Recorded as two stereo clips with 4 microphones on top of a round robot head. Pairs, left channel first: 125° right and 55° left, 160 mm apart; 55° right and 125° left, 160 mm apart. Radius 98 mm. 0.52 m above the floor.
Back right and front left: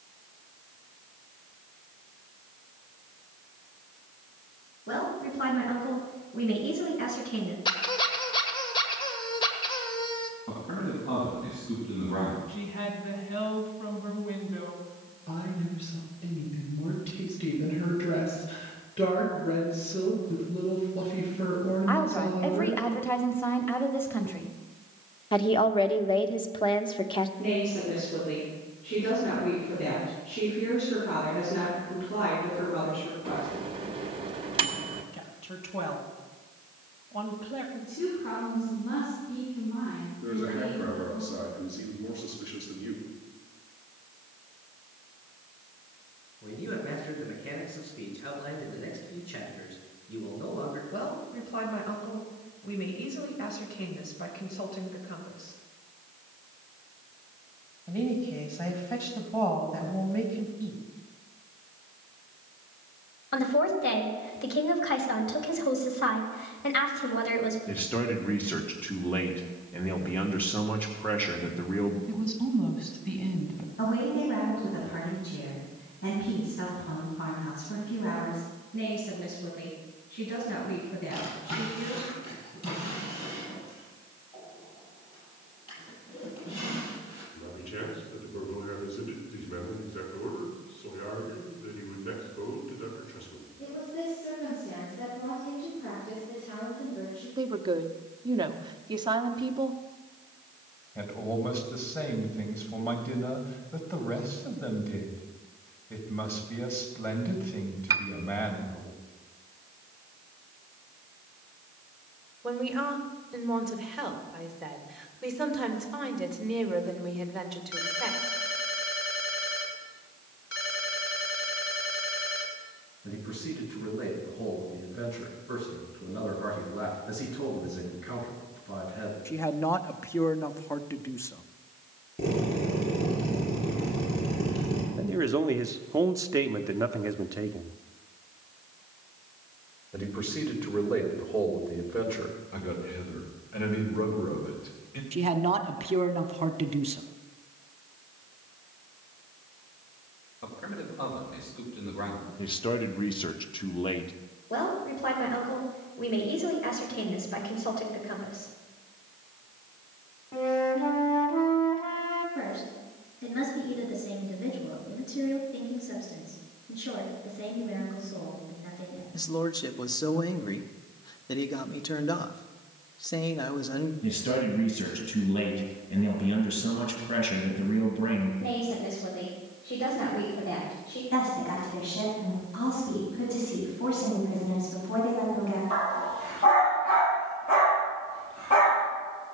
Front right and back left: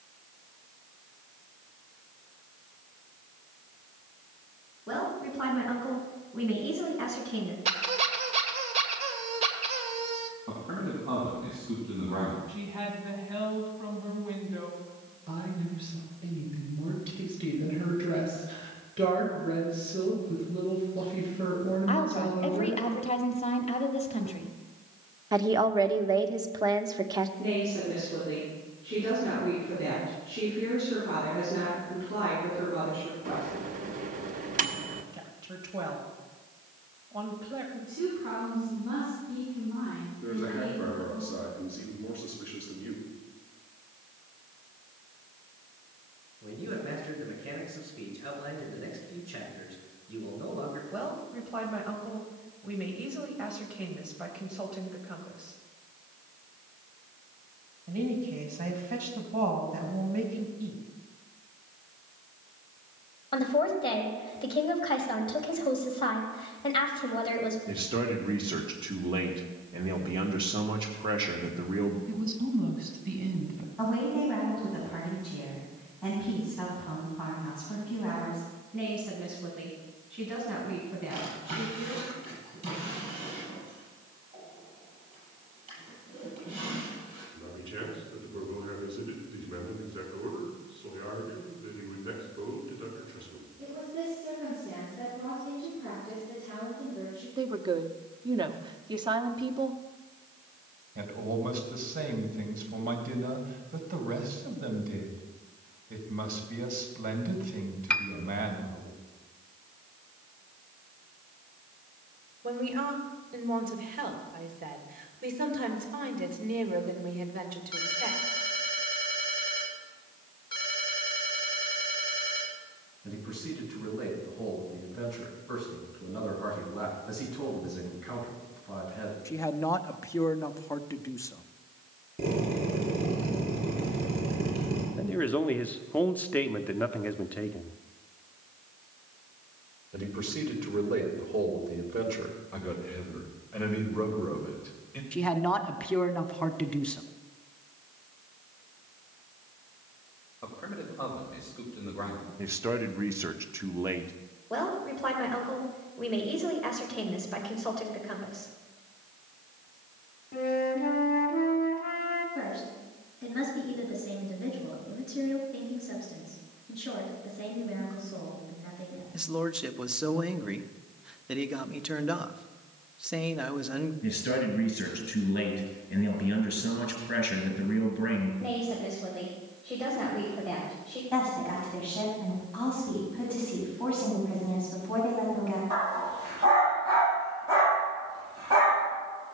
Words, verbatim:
Well, replied my uncle, we may easily ascertain it. A primitive oven is scooped in the ground. She had beheld from her window. I never saw anything more tasty than her dress. Dark red silk with little fluffy fur I'll ornaments all run over every it. advertising sign out of this country. Had he already laid his plans for catching? Nay, said Miss Woodley, she does not weep for that. She fears her father has not complied with her mother's request. Chapter twelve. On Claire. The two problems must be combined. There's a cab driver outside who's even more suspicious than you. When you have mastered the mechanics of speech outlined in the next few chapters, you will no longer... Well, replied my uncle, we may easily ascertain this by consulting the compass. In any case, I have fetched a ball that will make you eat. On the fourth day, the king of Khaistan took his host aside and asked him whether it was... They've started research too late, and they'll be under so much pressure that the real... It was almost the end. Away they rattled with a parting cheer, and peace fell upon the farmhouse for a few hours. Nay, said Miss Woodley, she does not weep for that. She fears... Lovely chance that the Provost had rescinded these men in exact order, so I argued that he would next go to Doctor Tressman. It was this circumstance that brought into practice the talents and virtues. They were good. You know, the asylum people. And almost the same things for my dinner that the rest of them did. It must be a splendid thing to be a man. When we are in want of help, I said, we sometimes find it nearer than we had ventured to expect. And he proceeded to relate the whole of the adventure, bursting into another hearty laugh as he told of his encounter with the five heads. She had not a pure enough heart to do so. And there is only his own statement that nothing has been taken. And he proceeded to relate the whole of the adventure. I got anger, and I made rubber of it. And she had not a pure enough heart to do so. A primitive oven is scooped in the ground. They started research too late. Well, replied my uncle, we may easily ascertain this by consulting the compass. First, it must be either the same individual, immaterial thinking substance. In short, the same numerical soul, and nothing else. His lordship was so angry that he got me turned off, saying I was un... They started research too late, and they'll be under so much pressure that the real brain... Nay, said Miss Woodley, she does not weep for that. She... Thus they got to their ship, and with all speed put to sea, forcing the prisoners before they let them go.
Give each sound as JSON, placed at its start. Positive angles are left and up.
{"t": 4.9, "sound": "a woman speaking", "azimuth_deg": -150, "distance_m": 6.0}
{"t": 7.7, "sound": "a squeak", "azimuth_deg": 175, "distance_m": 1.5}
{"t": 10.5, "sound": "a man speaking", "azimuth_deg": -175, "distance_m": 4.0}
{"t": 12.5, "sound": "a woman speaking", "azimuth_deg": -165, "distance_m": 5.0}
{"t": 15.3, "sound": "a woman speaking", "azimuth_deg": 180, "distance_m": 7.0}
{"t": 21.9, "sound": "a woman speaking", "azimuth_deg": -55, "distance_m": 1.4}
{"t": 25.3, "sound": "a woman speaking", "azimuth_deg": -175, "distance_m": 0.9}
{"t": 27.4, "sound": "a woman speaking", "azimuth_deg": -170, "distance_m": 7.5}
{"t": 33.2, "sound": "a microwave", "azimuth_deg": 105, "distance_m": 1.2}
{"t": 35.1, "sound": "a woman speaking", "azimuth_deg": -170, "distance_m": 3.0}
{"t": 37.7, "sound": "a woman speaking", "azimuth_deg": -170, "distance_m": 6.0}
{"t": 40.2, "sound": "a man speaking", "azimuth_deg": -135, "distance_m": 6.0}
{"t": 46.4, "sound": "a man speaking", "azimuth_deg": 180, "distance_m": 5.5}
{"t": 50.9, "sound": "a woman speaking", "azimuth_deg": -150, "distance_m": 3.5}
{"t": 57.9, "sound": "a woman speaking", "azimuth_deg": 165, "distance_m": 3.5}
{"t": 63.3, "sound": "a woman speaking", "azimuth_deg": -115, "distance_m": 2.5}
{"t": 67.7, "sound": "a man speaking", "azimuth_deg": 165, "distance_m": 1.6}
{"t": 72.1, "sound": "a woman speaking", "azimuth_deg": 155, "distance_m": 3.0}
{"t": 73.8, "sound": "a woman speaking", "azimuth_deg": -145, "distance_m": 5.0}
{"t": 78.7, "sound": "a woman speaking", "azimuth_deg": -150, "distance_m": 4.5}
{"t": 81.1, "sound": "a drawer", "azimuth_deg": 180, "distance_m": 8.0}
{"t": 87.3, "sound": "a man speaking", "azimuth_deg": -175, "distance_m": 5.0}
{"t": 93.6, "sound": "a woman speaking", "azimuth_deg": -170, "distance_m": 8.0}
{"t": 97.4, "sound": "a woman speaking", "azimuth_deg": 90, "distance_m": 1.0}
{"t": 101.0, "sound": "a man speaking", "azimuth_deg": 160, "distance_m": 3.0}
{"t": 107.9, "sound": "a piano", "azimuth_deg": 20, "distance_m": 1.0}
{"t": 112.4, "sound": "a woman speaking", "azimuth_deg": 145, "distance_m": 2.0}
{"t": 117.7, "sound": "a ringtone", "azimuth_deg": -120, "distance_m": 3.0}
{"t": 123.0, "sound": "a man speaking", "azimuth_deg": -145, "distance_m": 6.0}
{"t": 129.2, "sound": "a man speaking", "azimuth_deg": -85, "distance_m": 0.7}
{"t": 132.2, "sound": "a drill", "azimuth_deg": 180, "distance_m": 4.5}
{"t": 135.0, "sound": "a man speaking", "azimuth_deg": 10, "distance_m": 0.6}
{"t": 139.9, "sound": "a man speaking", "azimuth_deg": 155, "distance_m": 2.0}
{"t": 142.5, "sound": "a man speaking", "azimuth_deg": -135, "distance_m": 3.0}
{"t": 145.1, "sound": "a man speaking", "azimuth_deg": 25, "distance_m": 1.1}
{"t": 150.4, "sound": "a man speaking", "azimuth_deg": -130, "distance_m": 3.0}
{"t": 152.4, "sound": "a man speaking", "azimuth_deg": -170, "distance_m": 0.9}
{"t": 154.5, "sound": "a woman speaking", "azimuth_deg": -145, "distance_m": 2.5}
{"t": 160.3, "sound": "a flute", "azimuth_deg": -65, "distance_m": 1.7}
{"t": 162.3, "sound": "a woman speaking", "azimuth_deg": -140, "distance_m": 7.0}
{"t": 169.1, "sound": "a man speaking", "azimuth_deg": -155, "distance_m": 0.9}
{"t": 174.0, "sound": "a man speaking", "azimuth_deg": -80, "distance_m": 4.0}
{"t": 178.4, "sound": "a woman speaking", "azimuth_deg": -145, "distance_m": 3.5}
{"t": 181.1, "sound": "a woman speaking", "azimuth_deg": -140, "distance_m": 4.5}
{"t": 185.7, "sound": "a dog barking", "azimuth_deg": -165, "distance_m": 7.0}